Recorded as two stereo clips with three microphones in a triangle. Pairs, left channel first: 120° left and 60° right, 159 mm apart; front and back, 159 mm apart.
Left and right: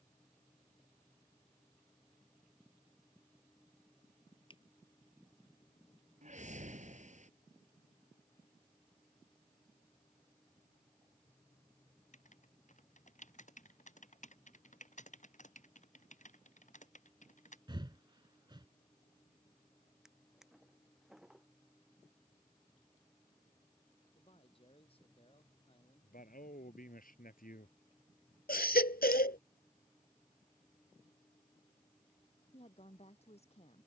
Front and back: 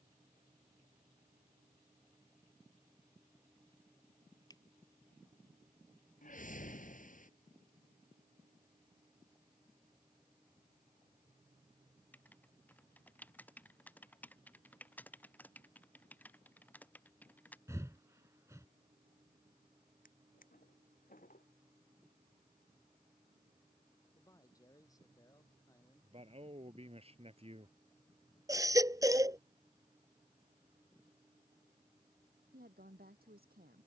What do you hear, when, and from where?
4.5 s a finger snap: 65° left
6.2 s a whoosh: 25° right
12.1 s writing: 80° left
17.7 s breathing: 115° right
20.1 s a drawer: 25° left
24.1 s a man speaking: 65° left
26.0 s a man speaking: 135° left
28.5 s a baby crying: 115° left
32.5 s a woman speaking: 170° left